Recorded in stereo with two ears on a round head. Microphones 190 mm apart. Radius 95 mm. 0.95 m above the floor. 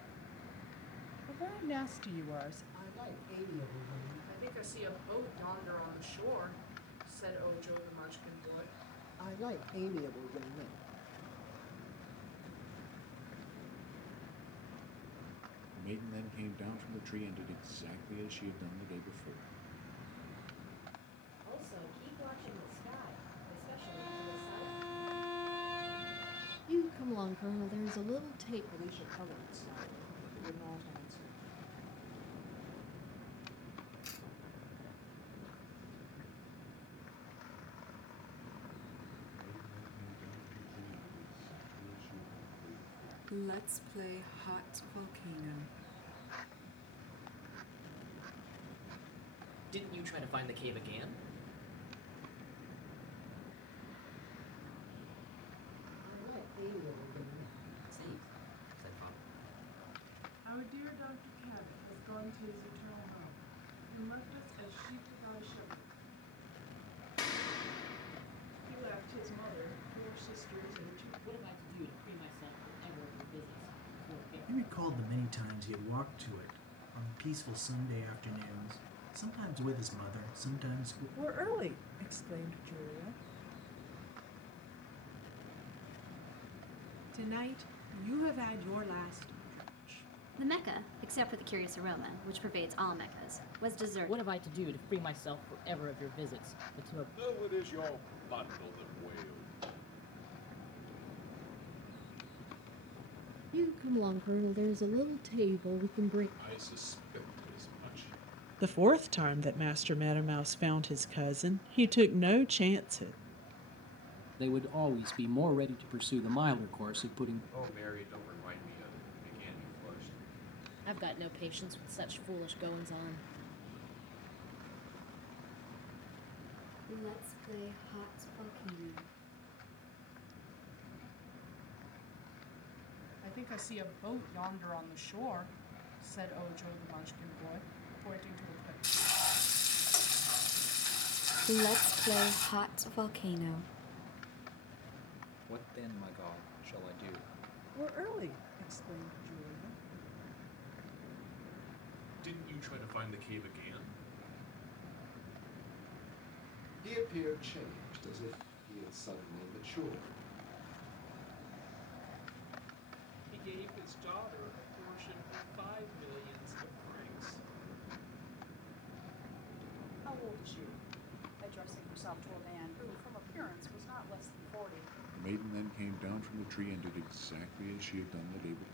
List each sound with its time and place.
1.3 s a woman speaking: 15° left (ahead or behind), 1.2 m
2.7 s a man speaking: 10° left (ahead or behind), 6.5 m
4.3 s a woman speaking: 70° right (ahead or behind), 3.5 m
9.2 s a man speaking: 15° left (ahead or behind), 1.5 m
15.8 s a man speaking: 40° right (ahead or behind), 1.5 m
21.4 s a woman speaking: 25° right (ahead or behind), 4 m
23.8 s a violin: 10° right (ahead or behind), 1.7 m
26.7 s a woman speaking: 5° left (ahead or behind), 0.8 m
28.7 s a woman speaking: 10° left (ahead or behind), 1.7 m
34.0 s a camera shutter: 20° left (ahead or behind), 5.5 m
39.3 s a man speaking: 25° left (ahead or behind), 4.5 m
43.3 s a woman speaking: 55° right (ahead or behind), 1.2 m
49.7 s a man speaking: 55° right (ahead or behind), 3 m
56.0 s a man speaking: 55° right (ahead or behind), 3 m
57.9 s a man speaking: 60° right (ahead or behind), 4 m
60.5 s a woman speaking: 80° right, 2.5 m
67.2 s an explosion: 20° left (ahead or behind), 0.8 m
68.7 s a woman speaking: 15° right (ahead or behind), 9 m
71.2 s a man speaking: 25° left (ahead or behind), 7 m
74.5 s a man speaking: 65° right (ahead or behind), 2 m
81.2 s a woman speaking: 10° right (ahead or behind), 0.9 m
87.1 s a woman speaking: 70° right (ahead or behind), 1.5 m
90.4 s a woman speaking: 60° right (ahead or behind), 1.3 m
94.1 s a man speaking: 20° left (ahead or behind), 0.6 m
97.2 s a man speaking: 25° left (ahead or behind), 2 m
99.6 s a microwave: 20° right (ahead or behind), 1.8 m
103.5 s a woman speaking: 50° right (ahead or behind), 0.5 m
106.4 s a man speaking: 40° right (ahead or behind), 4 m
108.6 s a woman speaking: 30° right (ahead or behind), 0.5 m
114.4 s a man speaking: 25° right (ahead or behind), 1.1 m
117.5 s a man speaking: 10° left (ahead or behind), 5.5 m
120.8 s a woman speaking: 35° right (ahead or behind), 0.9 m
126.9 s a woman speaking: 30° right (ahead or behind), 8.5 m
133.2 s a woman speaking: 25° left (ahead or behind), 1.4 m
138.8 s frying: 20° left (ahead or behind), 4.5 m
141.5 s a woman speaking: 25° left (ahead or behind), 0.7 m
145.5 s a man speaking: 50° left (ahead or behind), 1.4 m
147.8 s a woman speaking: 15° right (ahead or behind), 0.8 m
152.2 s a man speaking: 55° right (ahead or behind), 3 m
156.8 s a man speaking: centre (ahead or behind), 5.5 m
163.3 s a woman speaking: 35° right (ahead or behind), 3.5 m
170.1 s a woman speaking: 5° left (ahead or behind), 5 m
175.2 s a man speaking: 45° right (ahead or behind), 0.9 m